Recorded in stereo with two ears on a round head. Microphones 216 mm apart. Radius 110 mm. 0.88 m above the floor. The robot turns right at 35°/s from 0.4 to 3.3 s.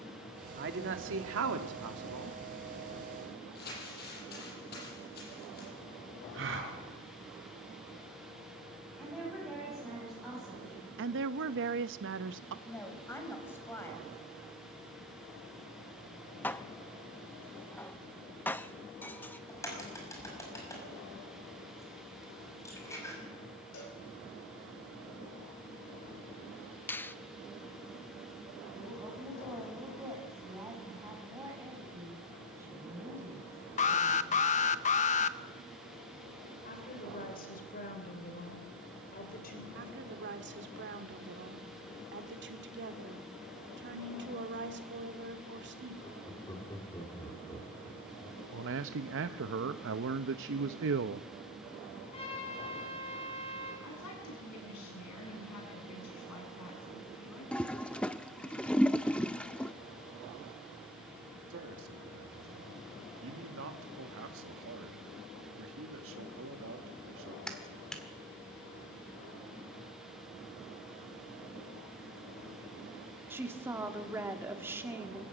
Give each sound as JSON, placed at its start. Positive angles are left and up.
{"t": 0.6, "sound": "a man speaking", "azimuth_deg": -130, "distance_m": 1.8}
{"t": 3.5, "sound": "crumpling", "side_deg": 50, "distance_m": 8.5}
{"t": 6.3, "sound": "a gasp", "side_deg": -60, "distance_m": 5.0}
{"t": 9.0, "sound": "a woman speaking", "side_deg": 0, "distance_m": 7.0}
{"t": 11.0, "sound": "a woman speaking", "side_deg": -60, "distance_m": 0.8}
{"t": 12.7, "sound": "a woman speaking", "side_deg": 10, "distance_m": 4.0}
{"t": 16.4, "sound": "dishes clattering", "side_deg": 10, "distance_m": 0.5}
{"t": 19.5, "sound": "a crack", "side_deg": 15, "distance_m": 6.5}
{"t": 23.7, "sound": "a cowbell", "side_deg": 65, "distance_m": 5.5}
{"t": 26.9, "sound": "a finger snap", "side_deg": 10, "distance_m": 0.5}
{"t": 28.7, "sound": "a woman speaking", "side_deg": -15, "distance_m": 7.0}
{"t": 33.8, "sound": "an alarm", "side_deg": 35, "distance_m": 0.8}
{"t": 36.6, "sound": "a woman speaking", "side_deg": 45, "distance_m": 3.5}
{"t": 39.8, "sound": "a woman speaking", "side_deg": -55, "distance_m": 2.0}
{"t": 46.0, "sound": "laughter", "side_deg": 20, "distance_m": 3.0}
{"t": 48.5, "sound": "a man speaking", "side_deg": -55, "distance_m": 0.6}
{"t": 52.1, "sound": "a trumpet", "side_deg": 30, "distance_m": 7.5}
{"t": 53.8, "sound": "a woman speaking", "side_deg": 85, "distance_m": 7.5}
{"t": 57.5, "sound": "a toilet flushing", "side_deg": 5, "distance_m": 0.5}
{"t": 61.5, "sound": "a man speaking", "side_deg": -65, "distance_m": 2.0}
{"t": 67.5, "sound": "a clap", "side_deg": 5, "distance_m": 1.9}
{"t": 73.3, "sound": "a woman speaking", "side_deg": -10, "distance_m": 1.7}